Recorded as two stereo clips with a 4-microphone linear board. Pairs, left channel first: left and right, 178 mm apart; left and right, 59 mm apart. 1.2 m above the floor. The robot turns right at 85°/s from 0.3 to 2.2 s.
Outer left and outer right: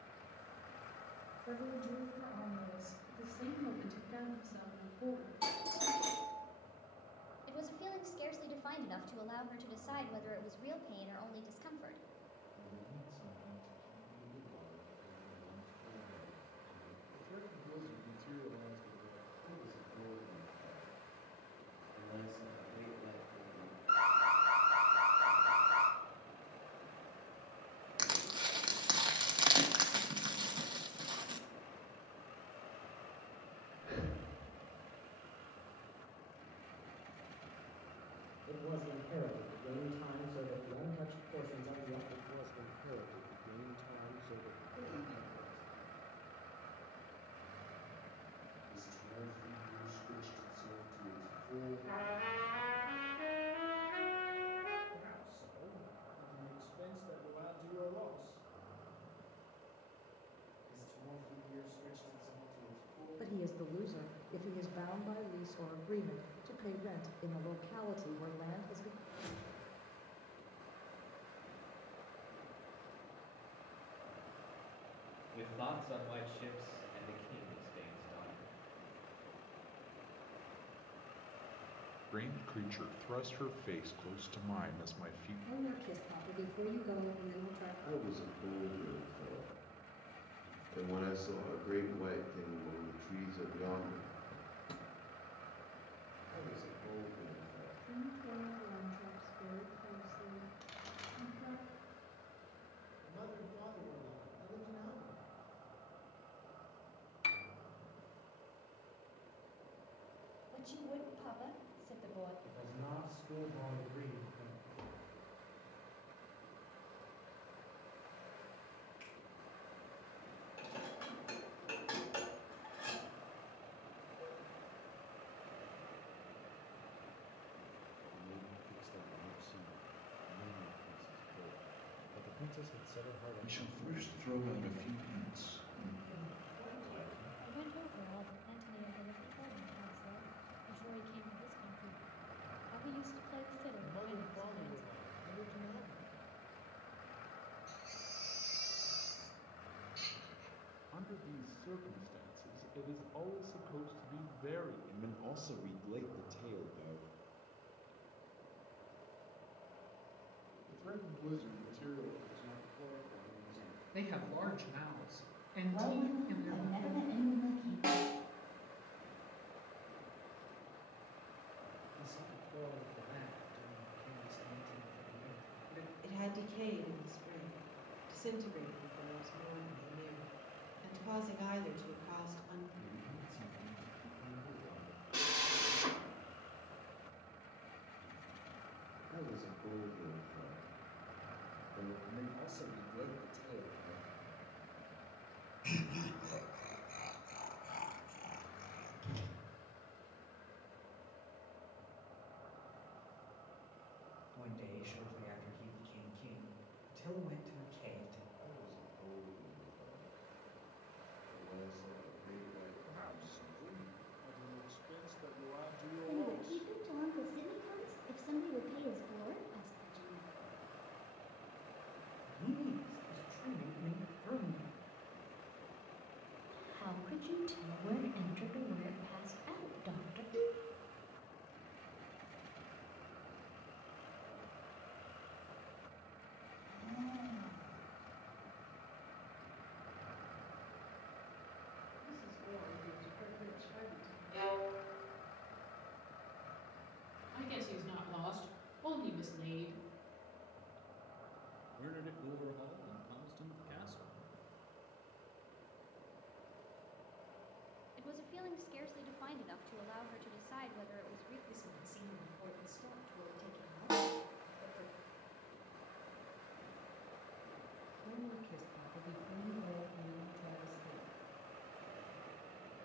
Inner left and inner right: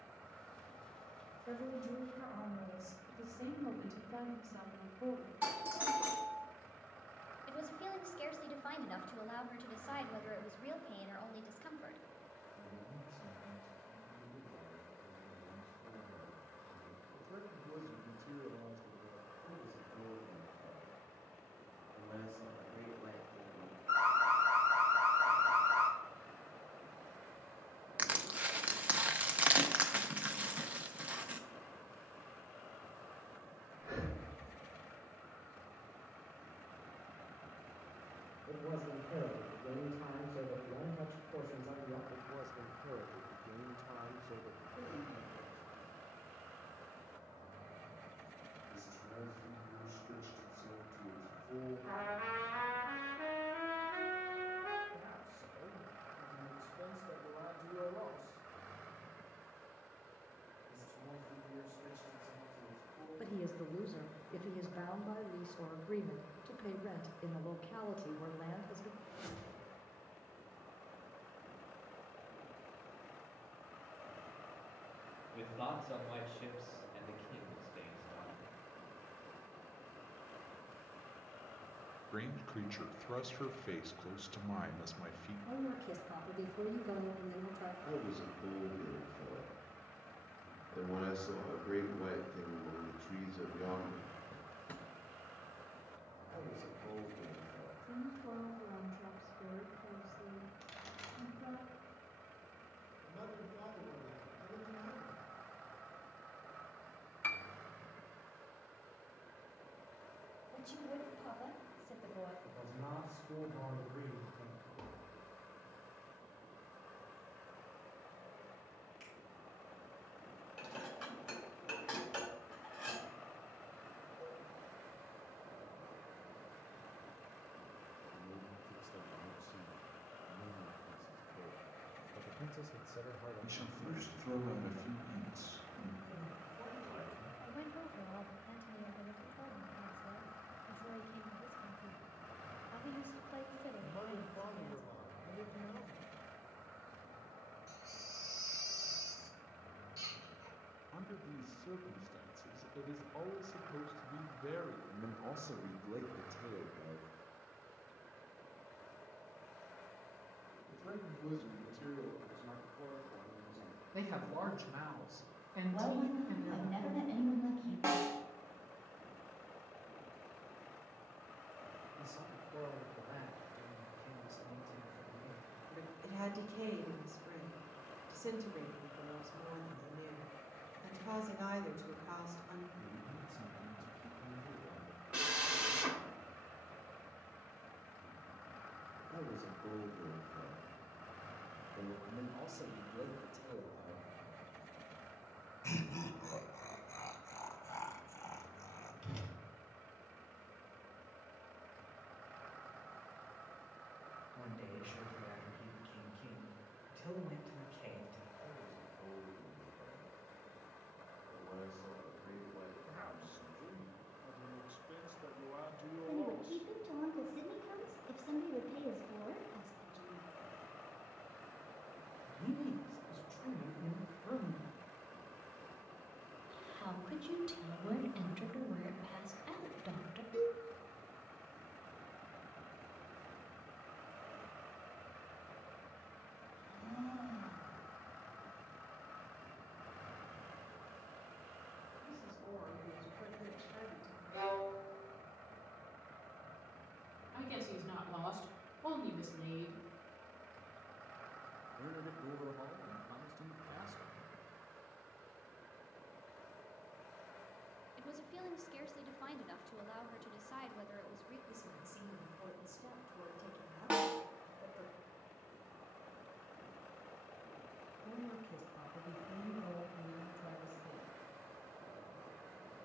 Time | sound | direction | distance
1.5 | a woman speaking | 125° right | 2.5 m
3.1 | a woman speaking | 65° right (ahead or behind) | 1.5 m
5.4 | a doorbell | 30° right (ahead or behind) | 1.2 m
7.5 | a woman speaking | 20° left (ahead or behind) | 0.8 m
12.5 | a man speaking | 10° right (ahead or behind) | 2.5 m
17.1 | a man speaking | 60° right (ahead or behind) | 1.0 m
19.4 | a man speaking | 50° right (ahead or behind) | 2.5 m
23.9 | an alarm | 55° right (ahead or behind) | 2.5 m
28.0 | crushing | 25° right (ahead or behind) | 0.5 m
33.8 | breathing | 70° right (ahead or behind) | 1.5 m
38.5 | a man speaking | 55° right (ahead or behind) | 2.5 m
42.1 | a man speaking | 85° right | 0.5 m
44.8 | a man speaking | 35° right (ahead or behind) | 4 m
48.7 | a man speaking | 45° right (ahead or behind) | 3 m
51.8 | a trumpet | 50° right (ahead or behind) | 3 m
54.9 | a man speaking | 60° right (ahead or behind) | 0.8 m
60.7 | a man speaking | 25° right (ahead or behind) | 1.6 m
63.2 | a woman speaking | 20° left (ahead or behind) | 0.6 m
69.0 | a whoosh | 5° right (ahead or behind) | 1.8 m
75.3 | a man speaking | 5° left (ahead or behind) | 2.5 m
82.1 | a man speaking | 5° left (ahead or behind) | 0.5 m
85.5 | a woman speaking | 70° right (ahead or behind) | 1.5 m
87.8 | a man speaking | 10° left (ahead or behind) | 1.8 m
94.3 | a drawer | 30° left (ahead or behind) | 0.5 m
96.3 | a man speaking | 55° right (ahead or behind) | 1.6 m
97.8 | a woman speaking | 80° right | 2.0 m
100.6 | a pop | centre (ahead or behind) | 1.3 m
103.0 | a man speaking | 5° right (ahead or behind) | 3.5 m
107.2 | a piano | 35° left (ahead or behind) | 0.5 m
110.5 | a woman speaking | 5° left (ahead or behind) | 1.2 m
112.4 | a man speaking | 45° right (ahead or behind) | 1.4 m
114.8 | tapping | centre (ahead or behind) | 0.9 m
119.0 | a finger snap | 5° right (ahead or behind) | 4 m
120.6 | dishes clattering | 15° right (ahead or behind) | 2 m
124.2 | a cowbell | 25° right (ahead or behind) | 3 m
128.1 | a man speaking | 35° left (ahead or behind) | 0.5 m
133.4 | a man speaking | 55° right (ahead or behind) | 1.1 m
136.0 | a man speaking | 70° right (ahead or behind) | 2.5 m
137.4 | a woman speaking | 35° left (ahead or behind) | 0.7 m
143.8 | a man speaking | 35° left (ahead or behind) | 0.6 m
147.7 | a baby crying | 70° right (ahead or behind) | 1.2 m
150.9 | a man speaking | 10° left (ahead or behind) | 0.7 m
154.9 | a man speaking | 50° right (ahead or behind) | 0.6 m
160.7 | a man speaking | 5° right (ahead or behind) | 1.0 m
162.2 | a man speaking | 80° right | 2.0 m
163.9 | a woman speaking | 65° right (ahead or behind) | 1.1 m
165.7 | a woman speaking | 15° right (ahead or behind) | 3.5 m
167.8 | a snare drum | 50° right (ahead or behind) | 1.1 m
172.0 | a man speaking | 80° right | 1.9 m
176.0 | a woman speaking | 50° right (ahead or behind) | 1.4 m
182.8 | a man speaking | 10° right (ahead or behind) | 4 m
185.1 | a drill | 25° right (ahead or behind) | 1.2 m
189.1 | a man speaking | 45° right (ahead or behind) | 1.8 m
192.0 | a man speaking | 65° right (ahead or behind) | 1.1 m
195.6 | laughter | 55° left (ahead or behind) | 0.6 m
199.0 | a whoosh | 15° right (ahead or behind) | 1.5 m
204.3 | a man speaking | 20° right (ahead or behind) | 2.5 m
208.4 | a man speaking | 80° right | 2.5 m
212.9 | a man speaking | 25° right (ahead or behind) | 0.6 m
216.1 | a woman speaking | 30° right (ahead or behind) | 0.6 m
222.3 | a man speaking | 10° left (ahead or behind) | 0.9 m
226.5 | a woman speaking | 15° right (ahead or behind) | 1.0 m
230.3 | a cowbell | 25° right (ahead or behind) | 4 m
236.5 | a blender | 20° right (ahead or behind) | 1.5 m
242.0 | a woman speaking | 10° right (ahead or behind) | 3.5 m
244.3 | a violin | 55° right (ahead or behind) | 3 m
247.3 | a woman speaking | 40° right (ahead or behind) | 2.5 m
251.7 | a man speaking | 70° right (ahead or behind) | 0.5 m
258.0 | a woman speaking | 5° left (ahead or behind) | 0.5 m
261.5 | a woman speaking | 45° right (ahead or behind) | 1.6 m
263.9 | a snare drum | 25° right (ahead or behind) | 0.8 m
268.0 | a woman speaking | 30° left (ahead or behind) | 1.2 m